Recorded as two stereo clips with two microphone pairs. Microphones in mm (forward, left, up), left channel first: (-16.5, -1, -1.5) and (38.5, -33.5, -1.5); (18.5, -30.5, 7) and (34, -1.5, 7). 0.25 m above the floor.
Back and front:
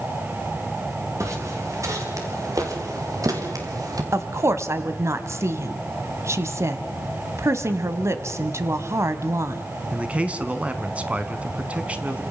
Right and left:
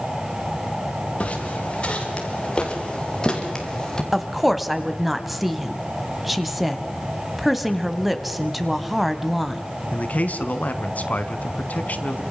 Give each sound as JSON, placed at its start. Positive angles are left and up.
{"t": 1.2, "sound": "footsteps", "azimuth_deg": -70, "distance_m": 5.5}
{"t": 4.1, "sound": "a woman speaking", "azimuth_deg": -25, "distance_m": 1.4}
{"t": 9.9, "sound": "a man speaking", "azimuth_deg": -100, "distance_m": 1.8}